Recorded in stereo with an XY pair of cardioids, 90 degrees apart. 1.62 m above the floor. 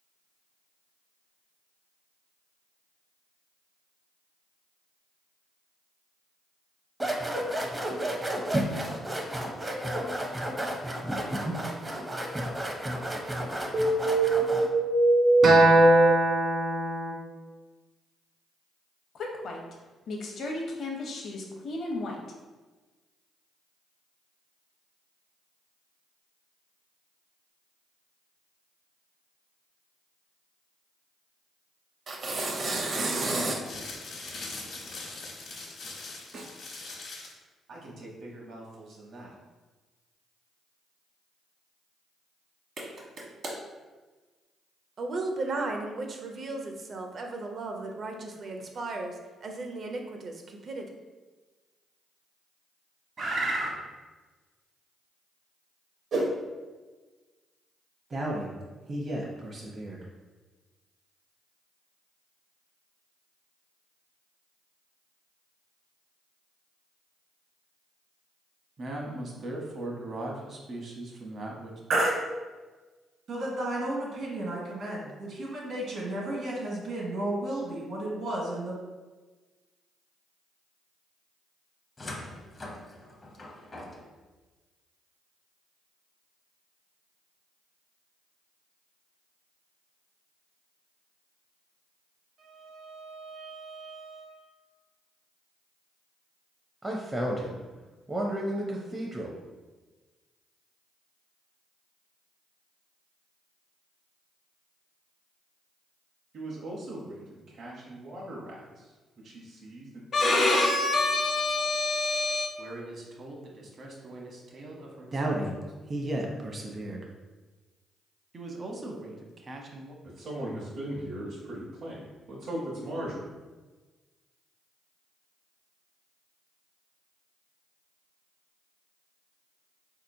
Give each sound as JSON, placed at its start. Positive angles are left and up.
{"t": 7.0, "sound": "scissors", "azimuth_deg": -15, "distance_m": 0.5}
{"t": 13.7, "sound": "an alarm", "azimuth_deg": -50, "distance_m": 0.6}
{"t": 15.4, "sound": "a guitar", "azimuth_deg": -60, "distance_m": 1.1}
{"t": 19.1, "sound": "a woman speaking", "azimuth_deg": 60, "distance_m": 0.8}
{"t": 32.1, "sound": "tearing paper", "azimuth_deg": -50, "distance_m": 0.7}
{"t": 33.6, "sound": "crumpling", "azimuth_deg": 65, "distance_m": 0.9}
{"t": 36.3, "sound": "a snare drum", "azimuth_deg": -55, "distance_m": 1.1}
{"t": 37.7, "sound": "a man speaking", "azimuth_deg": -65, "distance_m": 1.1}
{"t": 42.8, "sound": "a clap", "azimuth_deg": -55, "distance_m": 1.0}
{"t": 45.0, "sound": "a woman speaking", "azimuth_deg": -50, "distance_m": 0.6}
{"t": 53.2, "sound": "a bird", "azimuth_deg": -55, "distance_m": 1.0}
{"t": 56.1, "sound": "a whoosh", "azimuth_deg": -70, "distance_m": 0.9}
{"t": 58.1, "sound": "a man speaking", "azimuth_deg": -40, "distance_m": 0.7}
{"t": 68.8, "sound": "a man speaking", "azimuth_deg": -50, "distance_m": 0.9}
{"t": 71.9, "sound": "a baby crying", "azimuth_deg": -65, "distance_m": 1.3}
{"t": 73.3, "sound": "a woman speaking", "azimuth_deg": -65, "distance_m": 1.3}
{"t": 82.0, "sound": "a cupboard door", "azimuth_deg": 35, "distance_m": 0.6}
{"t": 92.4, "sound": "a violin", "azimuth_deg": -60, "distance_m": 0.9}
{"t": 96.8, "sound": "a man speaking", "azimuth_deg": -20, "distance_m": 0.5}
{"t": 106.3, "sound": "a man speaking", "azimuth_deg": -60, "distance_m": 0.9}
{"t": 110.1, "sound": "a violin", "azimuth_deg": 50, "distance_m": 0.6}
{"t": 112.6, "sound": "a man speaking", "azimuth_deg": -60, "distance_m": 1.0}
{"t": 115.1, "sound": "a man speaking", "azimuth_deg": -40, "distance_m": 0.7}
{"t": 118.3, "sound": "a man speaking", "azimuth_deg": -40, "distance_m": 0.7}
{"t": 120.0, "sound": "a man speaking", "azimuth_deg": -65, "distance_m": 0.9}